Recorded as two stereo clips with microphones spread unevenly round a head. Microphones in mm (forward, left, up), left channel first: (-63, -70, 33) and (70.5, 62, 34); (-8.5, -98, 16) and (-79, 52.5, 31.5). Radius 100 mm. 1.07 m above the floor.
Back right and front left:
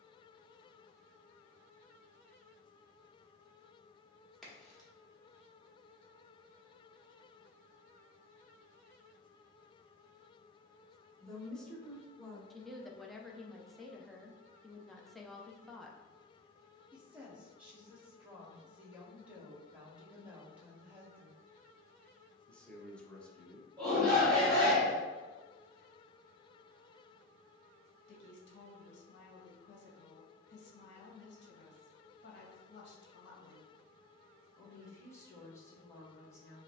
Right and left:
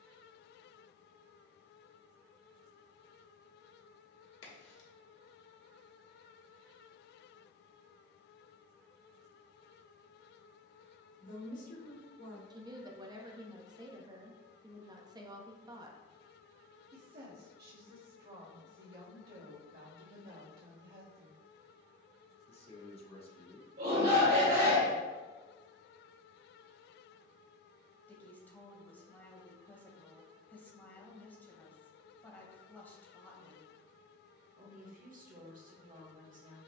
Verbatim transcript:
Though Mister Booth loved, She knew that whatever he might say to her, he would not say all he thought. he says she's as strong as a young doe bounding about on heather. The sailors rescued. Dickie's tone was mildly quizzical, his smile mischievous, but I flushed hotly. Only a few stores to the bar rooms now.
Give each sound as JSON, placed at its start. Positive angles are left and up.
{"t": 4.4, "sound": "a crack", "azimuth_deg": -45, "distance_m": 0.9}
{"t": 11.2, "sound": "a woman speaking", "azimuth_deg": -50, "distance_m": 1.1}
{"t": 12.5, "sound": "a woman speaking", "azimuth_deg": 140, "distance_m": 0.5}
{"t": 16.9, "sound": "a woman speaking", "azimuth_deg": 130, "distance_m": 1.3}
{"t": 22.5, "sound": "a man speaking", "azimuth_deg": -55, "distance_m": 0.9}
{"t": 23.8, "sound": "a shout", "azimuth_deg": 140, "distance_m": 2.0}
{"t": 28.1, "sound": "a woman speaking", "azimuth_deg": -140, "distance_m": 1.0}
{"t": 34.6, "sound": "a woman speaking", "azimuth_deg": 150, "distance_m": 1.2}